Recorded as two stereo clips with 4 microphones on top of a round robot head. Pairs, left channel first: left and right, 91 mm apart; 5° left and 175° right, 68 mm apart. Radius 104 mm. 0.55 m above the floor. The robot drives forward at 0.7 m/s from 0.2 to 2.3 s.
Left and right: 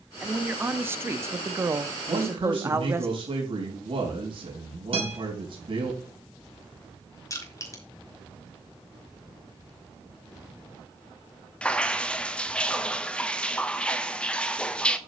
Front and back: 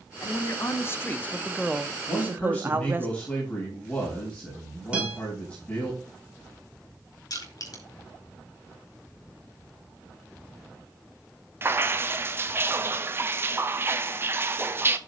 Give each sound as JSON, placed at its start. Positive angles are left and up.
{"t": 0.2, "sound": "a man speaking", "azimuth_deg": -20, "distance_m": 1.4}
{"t": 2.1, "sound": "a man speaking", "azimuth_deg": -65, "distance_m": 5.0}
{"t": 4.9, "sound": "a guitar", "azimuth_deg": -100, "distance_m": 3.5}
{"t": 7.3, "sound": "crushing", "azimuth_deg": 35, "distance_m": 4.5}
{"t": 11.6, "sound": "dripping", "azimuth_deg": 160, "distance_m": 1.4}